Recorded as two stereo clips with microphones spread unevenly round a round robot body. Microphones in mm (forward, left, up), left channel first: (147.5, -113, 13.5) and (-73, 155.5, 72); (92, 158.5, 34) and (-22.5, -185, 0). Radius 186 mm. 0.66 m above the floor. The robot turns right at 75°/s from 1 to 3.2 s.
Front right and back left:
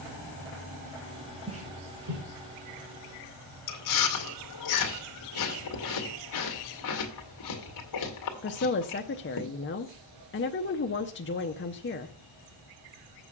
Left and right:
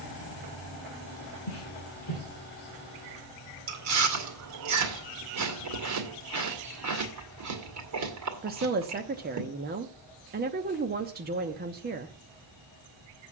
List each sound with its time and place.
1.5 s footsteps: 55° left, 4 m; by 2.2 s 110° left, 4 m
3.7 s chewing: 70° right, 2 m
8.4 s a woman speaking: 65° right, 0.8 m